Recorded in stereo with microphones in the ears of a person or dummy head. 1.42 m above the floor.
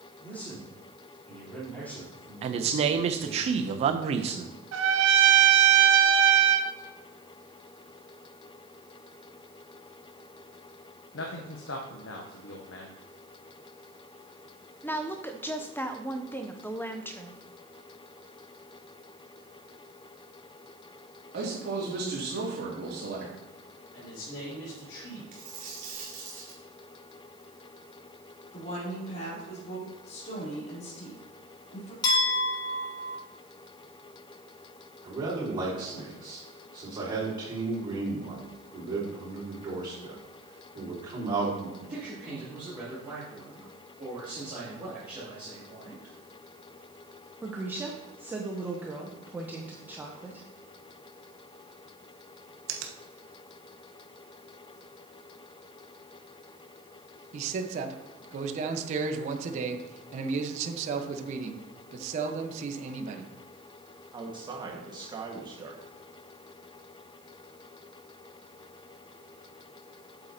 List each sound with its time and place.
0.2 s a man speaking: 5° left (ahead or behind), 3.5 m
2.4 s a man speaking: 40° right (ahead or behind), 0.7 m
4.7 s a trumpet: 80° right, 0.9 m
11.1 s a man speaking: 75° left (ahead or behind), 0.9 m
14.8 s a woman speaking: 5° left (ahead or behind), 0.6 m
21.3 s a man speaking: 65° right (ahead or behind), 2.5 m
23.9 s a man speaking: 80° left, 4 m
25.3 s a dropped coin: 55° right (ahead or behind), 1.9 m
28.5 s a woman speaking: 45° left (ahead or behind), 3.5 m
32.0 s a clink: 25° left (ahead or behind), 1.8 m
35.0 s a man speaking: 25° right (ahead or behind), 4 m
41.8 s a man speaking: 25° right (ahead or behind), 3 m
47.4 s a woman speaking: 15° right (ahead or behind), 0.8 m
52.7 s a finger snap: 80° right, 1.1 m
57.3 s a man speaking: 40° right (ahead or behind), 1.2 m
64.1 s a man speaking: 30° right (ahead or behind), 1.6 m